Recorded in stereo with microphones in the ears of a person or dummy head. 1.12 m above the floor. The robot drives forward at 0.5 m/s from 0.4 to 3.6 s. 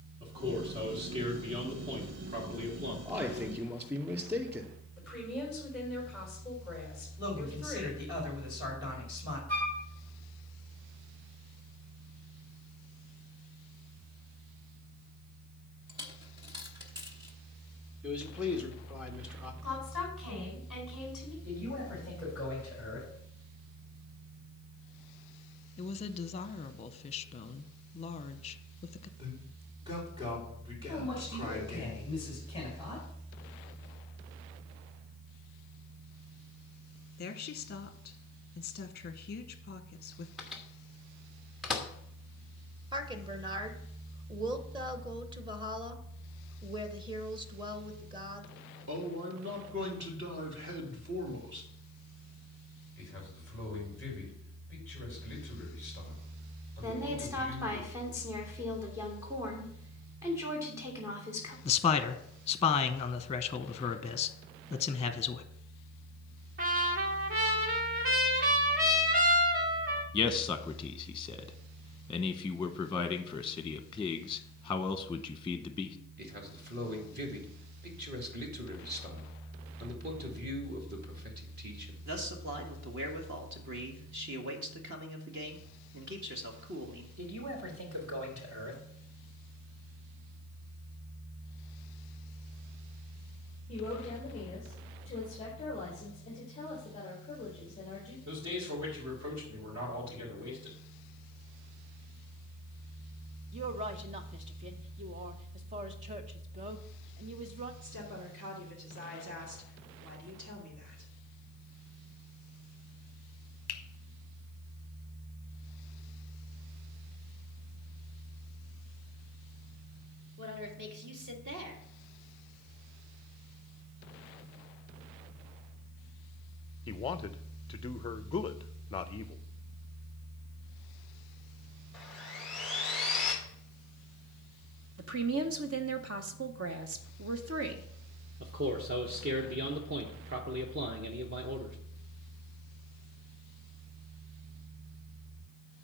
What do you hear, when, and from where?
0.2 s a man speaking: 30° right (ahead or behind), 3 m; by 3.0 s 50° right (ahead or behind), 2 m
3.0 s a man speaking: 15° right (ahead or behind), 2.5 m; by 4.7 s 20° right (ahead or behind), 2 m
5.0 s a woman speaking: centre (ahead or behind), 6 m
7.2 s a man speaking: 20° right (ahead or behind), 4.5 m
9.5 s a flute: 50° right (ahead or behind), 3 m
15.9 s a dropped coin: 25° right (ahead or behind), 0.9 m
18.0 s a man speaking: 5° right (ahead or behind), 1.3 m
19.6 s a woman speaking: centre (ahead or behind), 6.5 m
21.4 s a man speaking: 10° left (ahead or behind), 4.5 m
25.8 s a woman speaking: 30° left (ahead or behind), 0.6 m
29.2 s a man speaking: 25° right (ahead or behind), 3.5 m
30.9 s a man speaking: 30° left (ahead or behind), 5.5 m
37.2 s a woman speaking: 45° left (ahead or behind), 0.9 m
40.4 s a microwave: 5° right (ahead or behind), 1.1 m
42.9 s a woman speaking: 25° right (ahead or behind), 1.0 m
48.9 s a man speaking: 65° right (ahead or behind), 2.5 m
53.0 s a man speaking: 10° left (ahead or behind), 6 m
56.8 s a woman speaking: 15° right (ahead or behind), 3 m
61.6 s a man speaking: 15° left (ahead or behind), 0.7 m
66.6 s a trumpet: 45° right (ahead or behind), 1.0 m
70.1 s a man speaking: 5° left (ahead or behind), 0.7 m
76.2 s a man speaking: 55° right (ahead or behind), 2 m
82.0 s a man speaking: 70° right (ahead or behind), 1.6 m
87.2 s a man speaking: 85° right, 3 m
93.7 s a woman speaking: 30° left (ahead or behind), 4.5 m
98.2 s a man speaking: 85° right, 3.5 m
103.5 s a woman speaking: 40° right (ahead or behind), 0.9 m
107.8 s a woman speaking: 80° right, 3 m
113.7 s a finger snap: 45° left (ahead or behind), 0.8 m
120.4 s a woman speaking: 65° right (ahead or behind), 2 m
126.9 s a man speaking: 25° left (ahead or behind), 0.5 m
131.9 s sawing: centre (ahead or behind), 1.4 m
135.0 s a woman speaking: 70° right (ahead or behind), 0.8 m
138.4 s a man speaking: 55° right (ahead or behind), 1.0 m